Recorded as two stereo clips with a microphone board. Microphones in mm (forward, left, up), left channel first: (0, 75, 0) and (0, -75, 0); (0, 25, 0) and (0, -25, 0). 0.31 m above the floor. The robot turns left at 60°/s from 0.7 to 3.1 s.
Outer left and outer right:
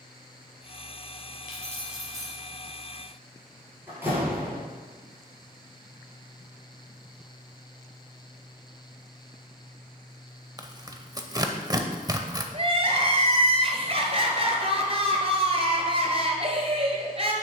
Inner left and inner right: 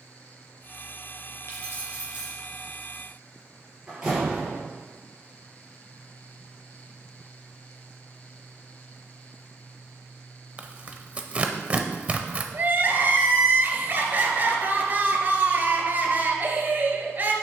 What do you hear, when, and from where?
1.5 s keys jangling: 115° right, 2.5 m; by 2.3 s 170° right, 2.5 m
3.9 s a door slam: 15° right (ahead or behind), 3.5 m
10.6 s tearing paper: 25° right (ahead or behind), 0.6 m
12.5 s crying: 40° right (ahead or behind), 1.4 m